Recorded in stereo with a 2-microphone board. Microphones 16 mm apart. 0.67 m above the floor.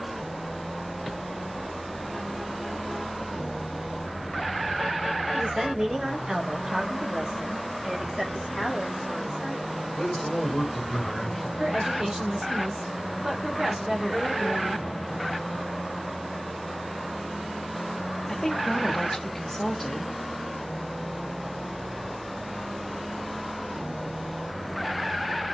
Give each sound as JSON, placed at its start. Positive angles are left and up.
{"t": 5.3, "sound": "a woman speaking", "side_deg": -35, "distance_m": 1.4}
{"t": 9.9, "sound": "a man speaking", "side_deg": 15, "distance_m": 3.0}
{"t": 11.6, "sound": "a woman speaking", "side_deg": -35, "distance_m": 1.3}
{"t": 18.3, "sound": "a woman speaking", "side_deg": 30, "distance_m": 0.7}